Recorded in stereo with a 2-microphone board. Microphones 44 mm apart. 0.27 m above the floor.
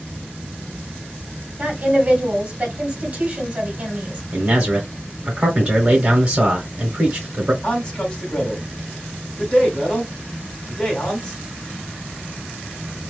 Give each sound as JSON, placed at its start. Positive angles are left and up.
{"t": 1.6, "sound": "a woman speaking", "side_deg": -30, "distance_m": 1.4}
{"t": 4.3, "sound": "a man speaking", "side_deg": -20, "distance_m": 1.1}
{"t": 7.6, "sound": "a man speaking", "side_deg": 15, "distance_m": 2.0}